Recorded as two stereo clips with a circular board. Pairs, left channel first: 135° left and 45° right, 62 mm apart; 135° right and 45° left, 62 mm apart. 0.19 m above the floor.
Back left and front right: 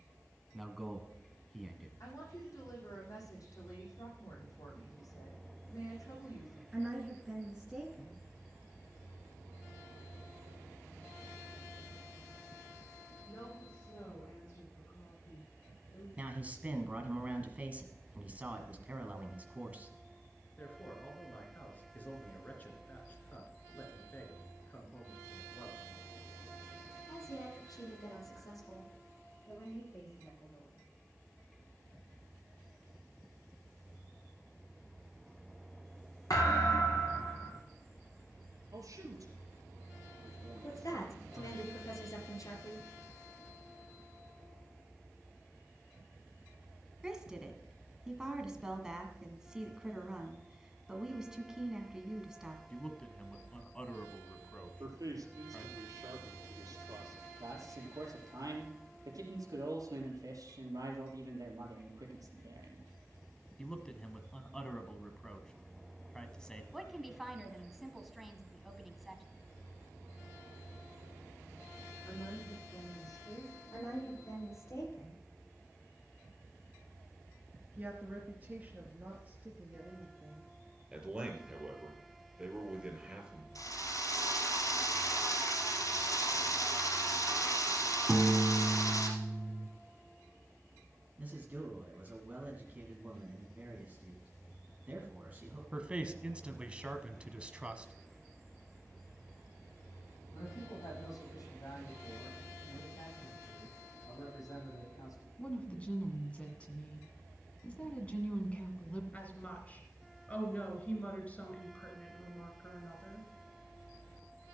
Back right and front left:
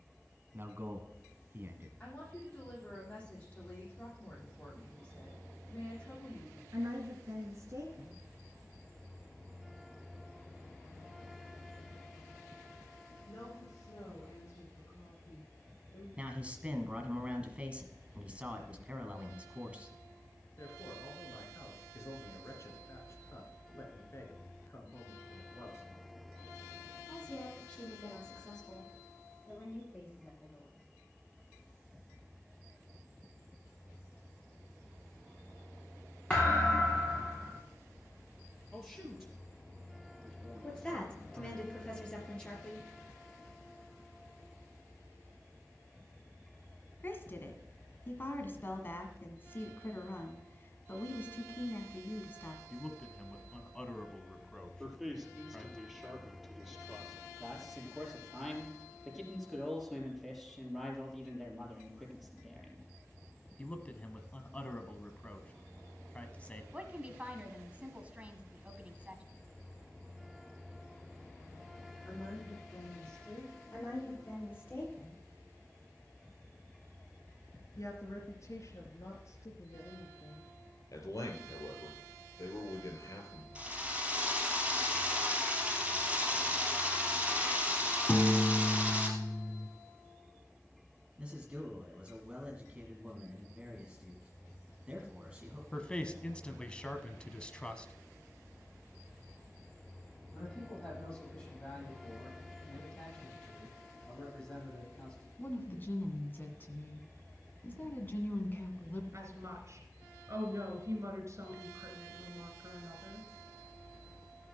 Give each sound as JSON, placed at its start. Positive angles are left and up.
{"t": 0.5, "sound": "a man speaking", "azimuth_deg": 45, "distance_m": 1.4}
{"t": 2.0, "sound": "a woman speaking", "azimuth_deg": 160, "distance_m": 7.0}
{"t": 6.7, "sound": "a woman speaking", "azimuth_deg": 35, "distance_m": 1.9}
{"t": 13.3, "sound": "a woman speaking", "azimuth_deg": 175, "distance_m": 6.5}
{"t": 16.2, "sound": "a man speaking", "azimuth_deg": -5, "distance_m": 1.3}
{"t": 20.6, "sound": "a man speaking", "azimuth_deg": -170, "distance_m": 3.0}
{"t": 27.1, "sound": "a woman speaking", "azimuth_deg": 160, "distance_m": 6.5}
{"t": 29.5, "sound": "a woman speaking", "azimuth_deg": 170, "distance_m": 7.5}
{"t": 36.3, "sound": "a thud", "azimuth_deg": 155, "distance_m": 4.0}
{"t": 38.7, "sound": "a man speaking", "azimuth_deg": -40, "distance_m": 3.0}
{"t": 40.6, "sound": "a woman speaking", "azimuth_deg": 150, "distance_m": 3.5}
{"t": 47.0, "sound": "a woman speaking", "azimuth_deg": -120, "distance_m": 1.7}
{"t": 52.7, "sound": "a man speaking", "azimuth_deg": 165, "distance_m": 1.0}
{"t": 54.8, "sound": "a man speaking", "azimuth_deg": -40, "distance_m": 4.0}
{"t": 57.4, "sound": "a man speaking", "azimuth_deg": -45, "distance_m": 3.5}
{"t": 63.6, "sound": "a man speaking", "azimuth_deg": -165, "distance_m": 1.0}
{"t": 66.7, "sound": "a woman speaking", "azimuth_deg": 45, "distance_m": 1.3}
{"t": 72.0, "sound": "a woman speaking", "azimuth_deg": 160, "distance_m": 7.0}
{"t": 73.7, "sound": "a woman speaking", "azimuth_deg": 170, "distance_m": 6.0}
{"t": 77.8, "sound": "a woman speaking", "azimuth_deg": -110, "distance_m": 2.5}
{"t": 80.9, "sound": "a man speaking", "azimuth_deg": -120, "distance_m": 2.5}
{"t": 83.5, "sound": "a drill", "azimuth_deg": 115, "distance_m": 2.5}
{"t": 88.1, "sound": "a piano", "azimuth_deg": -90, "distance_m": 1.1}
{"t": 91.2, "sound": "a man speaking", "azimuth_deg": -10, "distance_m": 1.6}
{"t": 95.7, "sound": "a man speaking", "azimuth_deg": -85, "distance_m": 1.0}
{"t": 100.3, "sound": "a man speaking", "azimuth_deg": 155, "distance_m": 8.0}
{"t": 105.4, "sound": "a woman speaking", "azimuth_deg": -170, "distance_m": 1.9}
{"t": 109.1, "sound": "a woman speaking", "azimuth_deg": 70, "distance_m": 3.0}